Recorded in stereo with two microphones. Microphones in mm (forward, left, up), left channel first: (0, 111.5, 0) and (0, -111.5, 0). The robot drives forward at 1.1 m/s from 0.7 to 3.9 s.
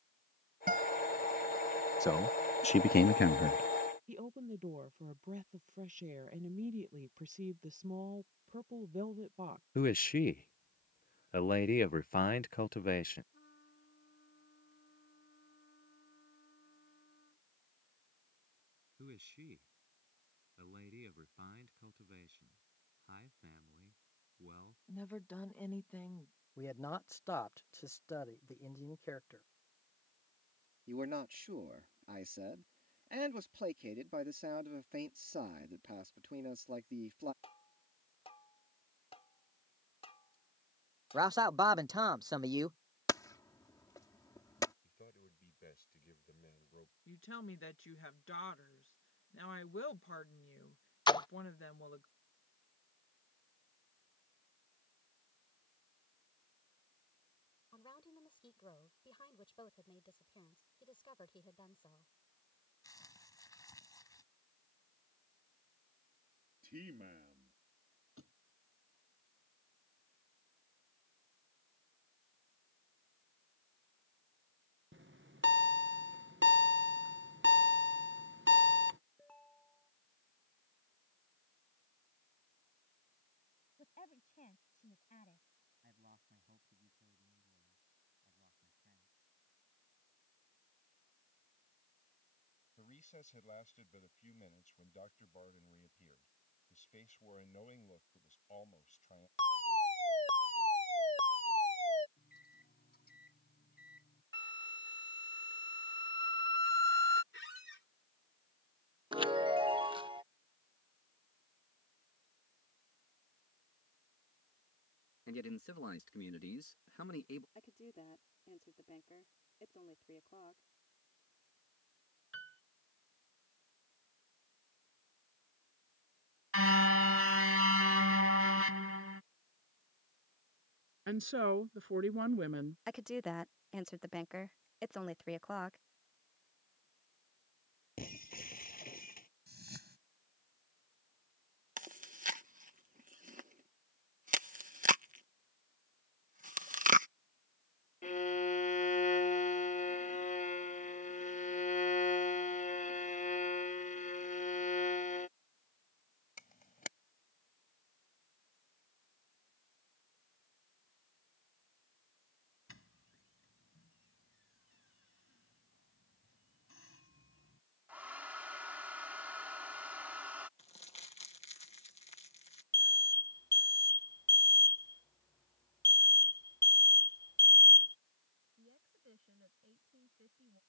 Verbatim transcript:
So she became a cowherd. He opened the door for a breath of fresh air and immediately perceived the small, purple velvet box. Who is she? A lady of refined cultivation. Who is she? A lady of refined cultivation, high family, wealth. Never done anything. We had not stopped to study the Indian character. You were not sure, I said, and was placated by the sound of a faint sigh that passed between us like the fly. Rouse out Bob and Tom, some of you. He thought it would be best to give the man rope. You tell me that you have daughters. Now I will pardon you, if one of them will agree. On rounding the mesquite grove, behind which both had made disappearance, he discovered he had done so. T-Man. With every chance, she was at it. I've lost my hopes of utility indoors. I've lost my friends. The recess had lasted but a few minutes when Doctor Barton reappeared. His face wore a knowing look that was almost triumphant. And yet in civilized communities, how many able... I could do that, answered the banker. It's only three o'clock. And so, the forty-one women... I could do that, answered the banker. It's only three o'clock. The exhibition of eighteen fifty-one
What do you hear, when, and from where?
0.7 s a guitar: 40° right (ahead or behind); by 1.2 s 35° right (ahead or behind)
2.0 s a man speaking: 15° left (ahead or behind); by 3.7 s 30° left (ahead or behind)
4.1 s a woman speaking: 35° right (ahead or behind)
9.8 s a man speaking: 40° left (ahead or behind)
13.3 s a trumpet: 55° left (ahead or behind)
19.0 s a man speaking: 50° right (ahead or behind)
24.9 s a woman speaking: 5° left (ahead or behind)
26.6 s a man speaking: 10° left (ahead or behind)
30.9 s a man speaking: 40° right (ahead or behind)
37.4 s tapping: 25° left (ahead or behind)
41.1 s a man speaking: 15° right (ahead or behind)
43.1 s hammering: 15° left (ahead or behind)
44.8 s a man speaking: 45° left (ahead or behind)
47.1 s a woman speaking: 65° left (ahead or behind)
51.1 s a splash: 20° left (ahead or behind)
57.7 s a woman speaking: 20° left (ahead or behind)
62.8 s crumpling: 15° left (ahead or behind)
66.6 s a man speaking: 40° right (ahead or behind)
68.2 s a thud: 75° right (ahead or behind)
74.9 s a bell: 60° right (ahead or behind)
79.2 s a ringtone: 5° left (ahead or behind)
83.8 s a woman speaking: 35° left (ahead or behind)
85.8 s a man speaking: 45° right (ahead or behind)
92.8 s a man speaking: 35° left (ahead or behind)
99.4 s a fire alarm: 30° left (ahead or behind)
102.2 s a microwave: 45° left (ahead or behind)
104.3 s a flute: 60° right (ahead or behind)
107.3 s a squeak: 65° left (ahead or behind)
109.1 s a chime: 20° right (ahead or behind)
115.3 s a man speaking: 85° left
117.5 s a woman speaking: 30° left (ahead or behind)
122.3 s a piano: 70° right (ahead or behind)
126.5 s a car horn: 80° right
131.1 s a woman speaking: 65° right (ahead or behind)
132.9 s a woman speaking: 5° right (ahead or behind)
138.0 s breaking glass: 40° left (ahead or behind)
139.5 s a whoosh: 45° right (ahead or behind)
141.8 s chewing: 35° right (ahead or behind)
148.0 s a violin: 35° left (ahead or behind)
156.4 s a camera shutter: 40° left (ahead or behind)
162.7 s a doorbell: 70° left (ahead or behind)
167.9 s a hair dryer: 5° right (ahead or behind)
170.6 s crumpling: 30° left (ahead or behind)
172.7 s an alarm: 10° left (ahead or behind)
178.6 s a woman speaking: 80° right